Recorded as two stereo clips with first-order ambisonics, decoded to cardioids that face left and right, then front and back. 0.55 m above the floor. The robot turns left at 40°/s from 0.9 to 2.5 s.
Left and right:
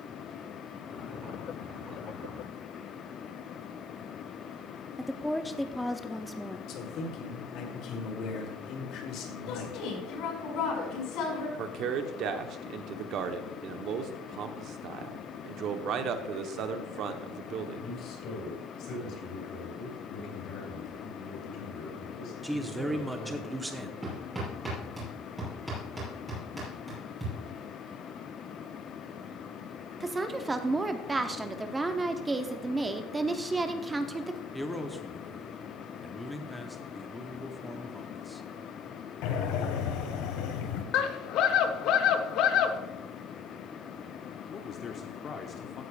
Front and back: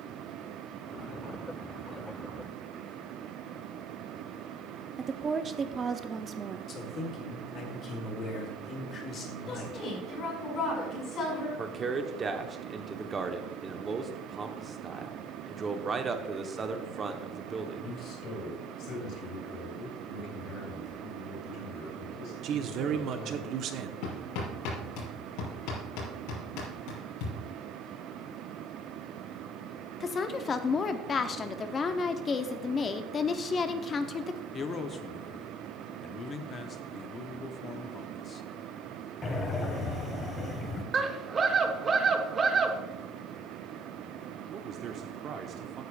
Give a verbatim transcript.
At the porch, they paused once more. So thinking, I became aware of increasing light. This mean your Uncle Robert can sell her... Her carriage dashed into the garden in a most pompous style and drove right up to the southern front of the building. She is very much at loose end. Cassandra felt more abashed under the round-eyed gaze of the maid than if she had encountered the... He arose from the room, and moving past the immovable form of Otis. What was their surprise to find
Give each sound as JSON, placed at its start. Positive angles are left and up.
{"t": 5.0, "sound": "a woman speaking", "azimuth_deg": 175, "distance_m": 0.6}
{"t": 6.7, "sound": "a man speaking", "azimuth_deg": 55, "distance_m": 2.0}
{"t": 9.5, "sound": "a woman speaking", "azimuth_deg": 55, "distance_m": 5.0}
{"t": 11.6, "sound": "a man speaking", "azimuth_deg": -115, "distance_m": 1.0}
{"t": 17.8, "sound": "a man speaking", "azimuth_deg": 45, "distance_m": 5.0}
{"t": 22.4, "sound": "a man speaking", "azimuth_deg": -170, "distance_m": 1.0}
{"t": 24.0, "sound": "hammering", "azimuth_deg": -10, "distance_m": 4.5}
{"t": 30.0, "sound": "a woman speaking", "azimuth_deg": -30, "distance_m": 0.7}
{"t": 34.5, "sound": "a man speaking", "azimuth_deg": 0, "distance_m": 0.8}
{"t": 39.2, "sound": "breathing", "azimuth_deg": 70, "distance_m": 1.2}
{"t": 40.9, "sound": "a scream", "azimuth_deg": 115, "distance_m": 1.1}
{"t": 44.5, "sound": "a man speaking", "azimuth_deg": 145, "distance_m": 0.8}